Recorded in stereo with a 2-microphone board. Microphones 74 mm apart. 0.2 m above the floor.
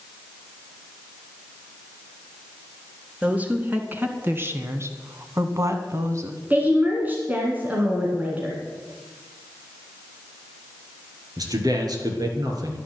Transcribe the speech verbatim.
Those who had kept their shares or bought those of... They emerged thence a moment later. Mister Dance could make nothing.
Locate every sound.
3.2 s a woman speaking: 20° right (ahead or behind), 2.5 m; by 6.4 s 40° right (ahead or behind), 1.7 m
6.5 s a woman speaking: 25° right (ahead or behind), 2.5 m
11.4 s a man speaking: 65° right (ahead or behind), 3.5 m